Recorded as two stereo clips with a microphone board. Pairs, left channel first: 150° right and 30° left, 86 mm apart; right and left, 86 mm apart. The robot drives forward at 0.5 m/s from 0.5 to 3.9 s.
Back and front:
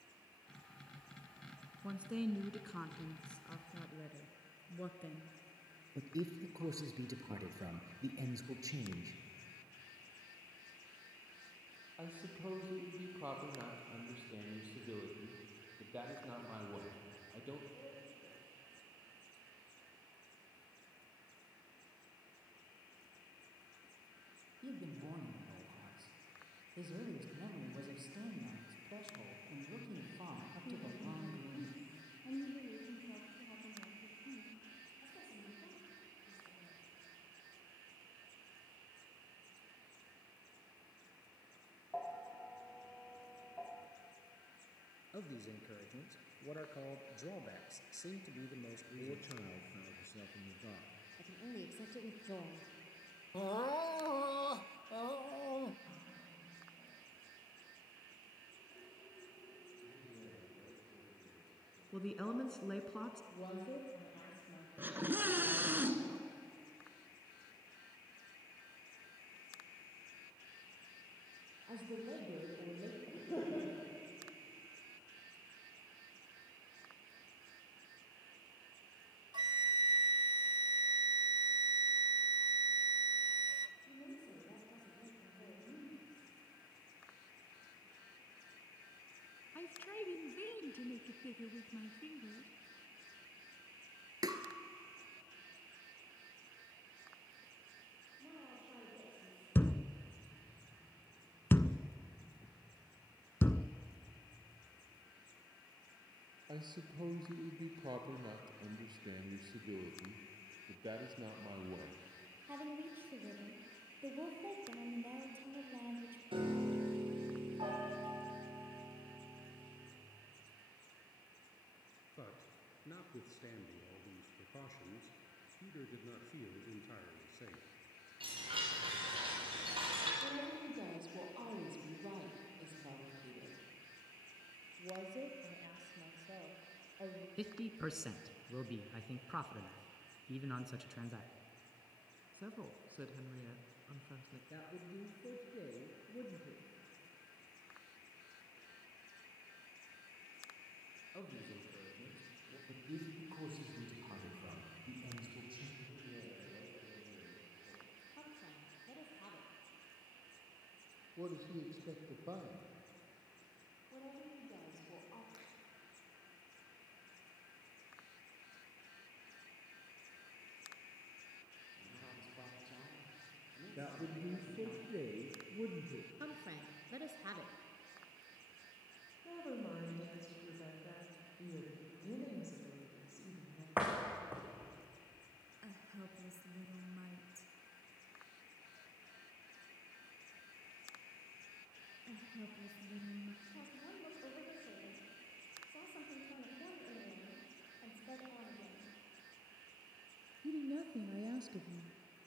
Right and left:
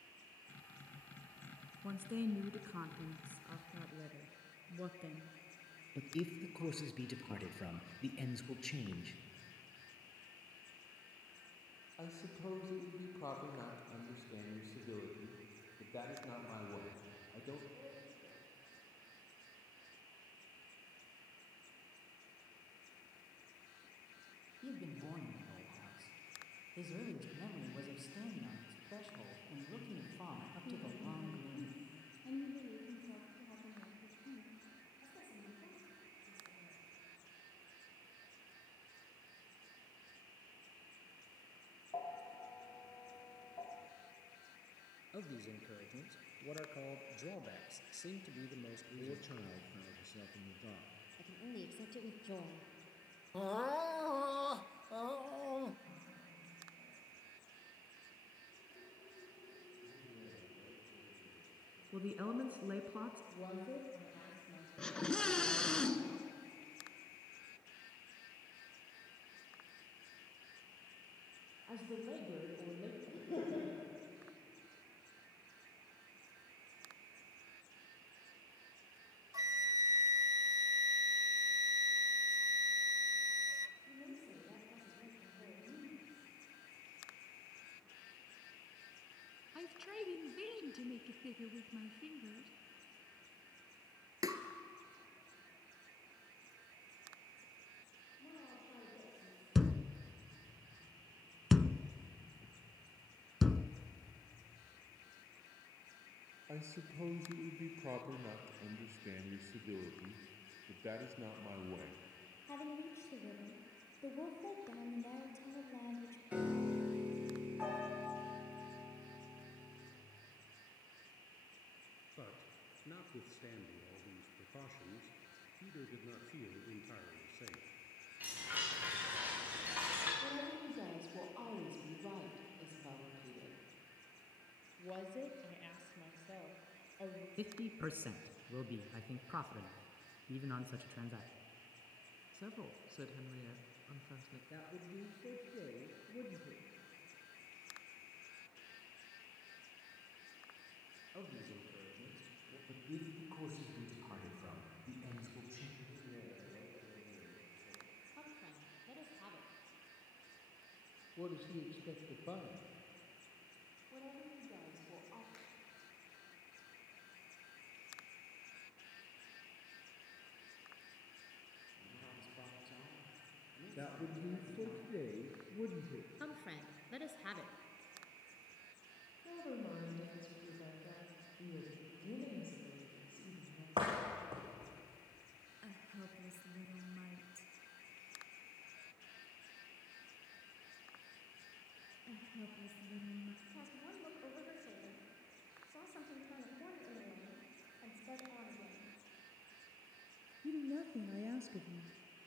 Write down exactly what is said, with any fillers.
Once they knew the contents of that letter, what then? But if the courses be departed from, the ends will change. I suppose it would be proper not to understand your civility, but that is not my way. I don't... You have been born in the Holy House. His earliest memory was of standing on its threshold and looking afar up to the long green. And you believe himself to have been like his king. Of these encouragements, what are called drawbacks seem to be the most real. Poor child found herself in the dark. I can only accept it with joy. Oh, oh. Will the elements lay plots? Was it? As the laborer or laborer. I've tried in vain to make a figure with my fingers. I suppose it would be proper not to understand your civility, but that is not my way. Having reached the river, the wolf lay down the narrow tongue of land which... But, notwithstanding all these precautions, Peter did not feel entirely safe. Whatever he does will always be right, is Father Peter. Was it, I asked myself, a... Fifty percent will be, I think, profit enough, even on such a transaction. Several, said Henriette, unfriendly. That would do for today, wouldn't it? Of these encouragements, but if the courses we departed from, the ends will change. Come, son, let us have it. What does he expect to find? Whatever he does will offer. That would do for today, wouldn't it? Come, friend, let us have it. Never mind, answered Rebecca. We are beginnings of this, even now. A helpless little mite. A helpless little mite. Has one looked over her shoulder, saw something turn a corner in the room, and fled on again. You do nothing I ask of you.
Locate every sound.
1.8 s a woman speaking: 75° left, 1.2 m; by 5.4 s 150° left, 1.5 m
6.0 s a man speaking: 5° right, 2.0 m
12.0 s a man speaking: 40° right, 4.5 m
17.7 s a woman speaking: 160° left, 7.5 m
24.6 s a man speaking: 5° left, 4.5 m
30.6 s a woman speaking: 100° right, 4 m
35.0 s a woman speaking: 110° right, 7.5 m
41.9 s a bell: 60° right, 3.5 m
45.1 s a man speaking: 115° right, 1.6 m
48.9 s a man speaking: 105° right, 2.0 m
51.2 s a woman speaking: 100° right, 2.5 m
53.3 s crying: 175° right, 0.9 m
55.9 s a running tap: 80° right, 8 m
59.8 s a man speaking: 65° right, 8 m
61.9 s a woman speaking: 135° left, 1.4 m
63.3 s a woman speaking: 125° right, 4.5 m
64.8 s a scream: 15° right, 1.6 m
71.7 s a woman speaking: 15° left, 4.5 m
73.1 s laughter: 90° right, 5 m
79.3 s a flute: 50° left, 0.6 m
83.9 s a woman speaking: 175° left, 8.5 m
89.5 s a man speaking: 170° left, 1.2 m
94.2 s tapping: 60° left, 1.6 m
98.2 s a woman speaking: 40° right, 7.5 m
99.5 s a thud: straight behind, 0.7 m
106.5 s a man speaking: 40° left, 2 m
112.5 s a woman speaking: 35° right, 4 m
116.3 s a piano: 15° left, 10 m
122.2 s a man speaking: 120° right, 2.0 m
128.2 s a chime: 20° left, 7.5 m
130.2 s a woman speaking: 15° left, 5.5 m
134.8 s a woman speaking: 10° right, 2.5 m
137.4 s a man speaking: 105° left, 1.2 m
142.3 s a woman speaking: 40° left, 1.4 m
144.5 s a man speaking: 125° right, 2.5 m
151.1 s a man speaking: 140° left, 5 m
152.7 s a man speaking: 30° left, 6.5 m
155.8 s a man speaking: 25° right, 6.5 m
158.2 s a woman speaking: straight behind, 3.5 m
161.2 s a man speaking: 20° right, 3.5 m
163.9 s a woman speaking: 170° left, 7.5 m
165.3 s a finger snap: 5° right, 7 m
171.8 s a woman speaking: 70° right, 5.5 m
173.8 s a man speaking: 25° right, 2.5 m
176.2 s a woman speaking: 5° left, 2 m
179.2 s a woman speaking: 90° right, 5.5 m
183.8 s a door slam: 100° left, 5.5 m
185.6 s a woman speaking: 55° left, 2.0 m
192.1 s a woman speaking: 40° right, 2.5 m
193.4 s a woman speaking: 145° right, 6.5 m
200.4 s a woman speaking: 40° left, 1.8 m